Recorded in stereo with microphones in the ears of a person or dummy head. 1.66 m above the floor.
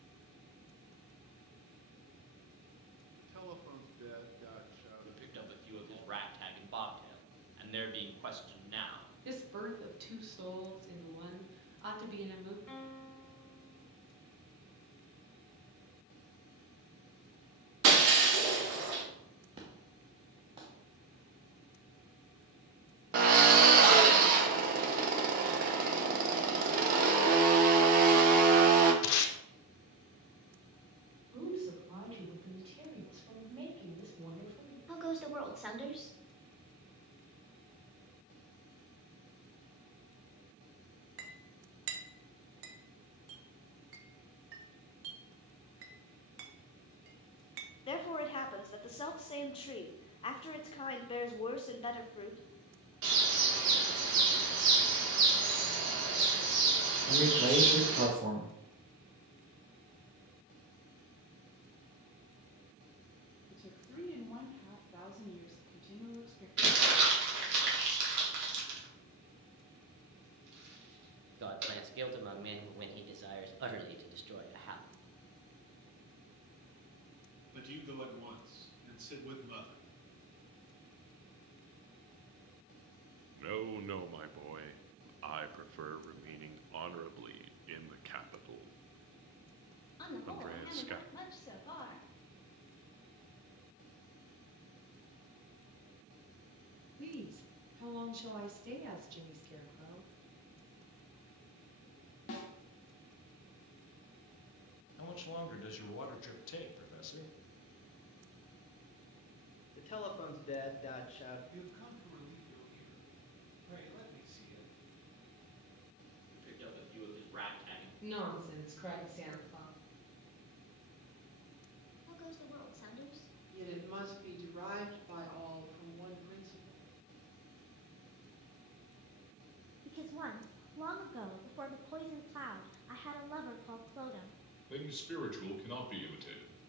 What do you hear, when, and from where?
3.2 s a man speaking: 70° right (ahead or behind), 0.7 m
5.1 s a man speaking: 60° right (ahead or behind), 1.2 m
9.2 s a woman speaking: 55° right (ahead or behind), 2 m
12.7 s a guitar: 5° left (ahead or behind), 1.4 m
17.8 s breaking glass: 60° right (ahead or behind), 1.8 m
19.6 s an explosion: 25° right (ahead or behind), 1.2 m
23.1 s a drill: 45° right (ahead or behind), 1.1 m
29.0 s tape being pulled: 70° left (ahead or behind), 0.7 m
31.3 s a woman speaking: 35° right (ahead or behind), 3 m
34.9 s a woman speaking: 5° right (ahead or behind), 1.2 m
41.2 s a clink: 45° right (ahead or behind), 0.8 m
47.9 s a woman speaking: 25° left (ahead or behind), 0.8 m
53.0 s a bird: 60° right (ahead or behind), 2 m
57.1 s a man speaking: 40° right (ahead or behind), 2.5 m
63.5 s a woman speaking: centre (ahead or behind), 1.3 m
66.6 s crumpling: 60° right (ahead or behind), 2.5 m
71.4 s a man speaking: 60° right (ahead or behind), 1.1 m
77.5 s a man speaking: 45° right (ahead or behind), 2.5 m
83.3 s a man speaking: 55° right (ahead or behind), 0.5 m
90.0 s a woman speaking: 20° left (ahead or behind), 1.4 m
97.0 s a woman speaking: 45° right (ahead or behind), 2 m
102.3 s a snare drum: 30° left (ahead or behind), 1.1 m
105.0 s a man speaking: 70° left (ahead or behind), 1.3 m
109.8 s a man speaking: 30° left (ahead or behind), 0.8 m
111.5 s a man speaking: 70° right (ahead or behind), 2.5 m
116.3 s a man speaking: 40° right (ahead or behind), 4 m
118.0 s a woman speaking: 5° right (ahead or behind), 1.6 m
122.1 s a woman speaking: 75° left (ahead or behind), 1.0 m
123.5 s a woman speaking: 35° right (ahead or behind), 3.5 m
129.8 s a woman speaking: 10° right (ahead or behind), 0.5 m
134.7 s a man speaking: centre (ahead or behind), 2 m